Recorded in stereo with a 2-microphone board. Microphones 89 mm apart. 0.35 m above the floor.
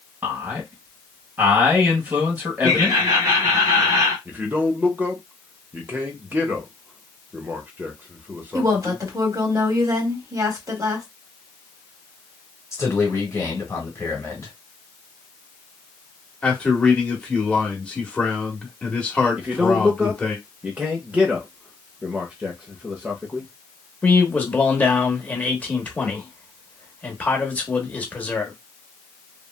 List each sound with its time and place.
0.2 s a man speaking: 20° right (ahead or behind), 1.8 m
2.6 s laughter: 40° right (ahead or behind), 1.6 m
4.2 s a man speaking: 20° right (ahead or behind), 0.8 m
8.5 s a woman speaking: 40° right (ahead or behind), 1.5 m
12.7 s a man speaking: 35° left (ahead or behind), 1.7 m
16.4 s a man speaking: 15° left (ahead or behind), 1.0 m
19.4 s a man speaking: 15° right (ahead or behind), 0.8 m
24.0 s a man speaking: 20° left (ahead or behind), 0.9 m